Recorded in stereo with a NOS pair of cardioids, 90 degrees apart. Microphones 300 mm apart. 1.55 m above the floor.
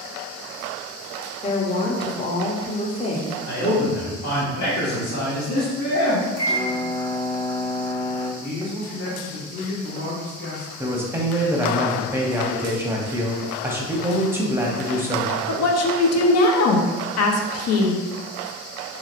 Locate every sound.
1.4 s a woman speaking: 20° left, 0.7 m
3.5 s a man speaking: 70° left, 1.4 m
6.4 s a microwave: 10° left, 1.1 m
8.4 s a man speaking: 35° left, 1.1 m
10.8 s a man speaking: 10° right, 0.7 m
15.5 s a woman speaking: 60° left, 0.7 m